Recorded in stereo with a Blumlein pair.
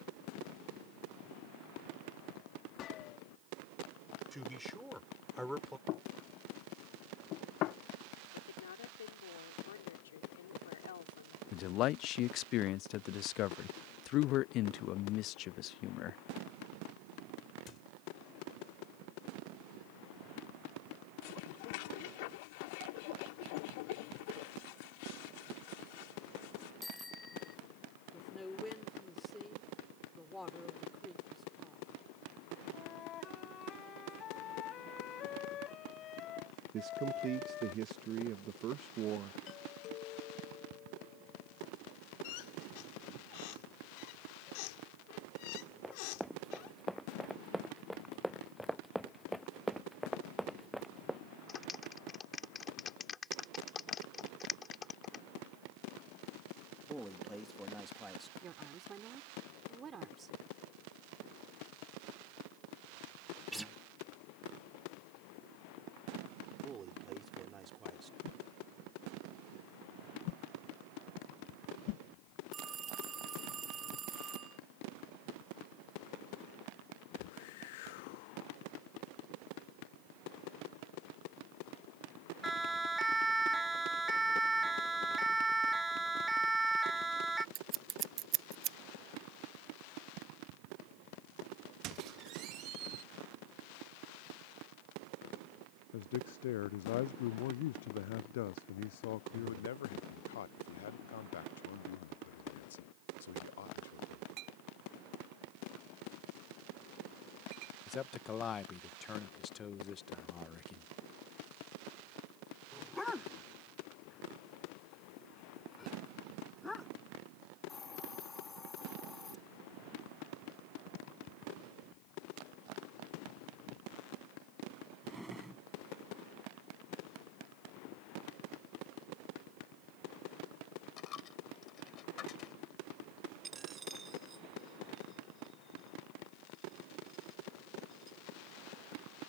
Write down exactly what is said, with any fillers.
To be sure, I replied. The delight she experienced at the discovery threw her into a mischievous humor. With no wind from the sea, the water of the creek was calm. This completes the history of the First War. Place for a nice price. Your arms, my lord? What arms? Bully place for a nice price. As Dick stared, his eyes grew more used to the half-dusk, and he saw clear. He would never have been caught if he hadn't found back John Boone and put him dancing, so he ought to have been. It's up to Calliope to turn up his toes this time, I reckon.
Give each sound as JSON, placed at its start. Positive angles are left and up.
{"t": 2.8, "sound": "a gunshot", "azimuth_deg": 35}
{"t": 4.3, "sound": "a man speaking", "azimuth_deg": 0}
{"t": 5.9, "sound": "knocking", "azimuth_deg": 35}
{"t": 8.3, "sound": "a woman speaking", "azimuth_deg": 65}
{"t": 11.5, "sound": "a man speaking", "azimuth_deg": 35}
{"t": 17.7, "sound": "a squeak", "azimuth_deg": 35}
{"t": 21.2, "sound": "dishes clattering", "azimuth_deg": 50}
{"t": 26.8, "sound": "a bicycle bell", "azimuth_deg": 10}
{"t": 28.1, "sound": "a man speaking", "azimuth_deg": 10}
{"t": 32.7, "sound": "a flute", "azimuth_deg": 30}
{"t": 36.7, "sound": "a man speaking", "azimuth_deg": -30}
{"t": 39.5, "sound": "a doorbell", "azimuth_deg": 35}
{"t": 42.2, "sound": "a squeak", "azimuth_deg": 45}
{"t": 45.8, "sound": "running footsteps", "azimuth_deg": 0}
{"t": 51.5, "sound": "a clap", "azimuth_deg": 20}
{"t": 56.9, "sound": "a man speaking", "azimuth_deg": 0}
{"t": 58.4, "sound": "a woman speaking", "azimuth_deg": -25}
{"t": 63.5, "sound": "a guitar", "azimuth_deg": -5}
{"t": 66.6, "sound": "a man speaking", "azimuth_deg": -20}
{"t": 68.2, "sound": "a whoosh", "azimuth_deg": 45}
{"t": 72.5, "sound": "a phone ringing", "azimuth_deg": -25}
{"t": 77.2, "sound": "a whoosh", "azimuth_deg": 50}
{"t": 82.4, "sound": "a siren", "azimuth_deg": -5}
{"t": 87.5, "sound": "scissors", "azimuth_deg": -35}
{"t": 91.8, "sound": "a squeak", "azimuth_deg": -35}
{"t": 95.9, "sound": "a man speaking", "azimuth_deg": 55}
{"t": 99.3, "sound": "a man speaking", "azimuth_deg": 60}
{"t": 104.4, "sound": "a clink", "azimuth_deg": -40}
{"t": 107.9, "sound": "a man speaking", "azimuth_deg": 25}
{"t": 112.7, "sound": "a dog barking", "azimuth_deg": 10}
{"t": 117.7, "sound": "a hiss", "azimuth_deg": 20}
{"t": 125.0, "sound": "a drawer", "azimuth_deg": 0}
{"t": 131.0, "sound": "a dropped coin", "azimuth_deg": 30}
{"t": 133.4, "sound": "a dropped coin", "azimuth_deg": -15}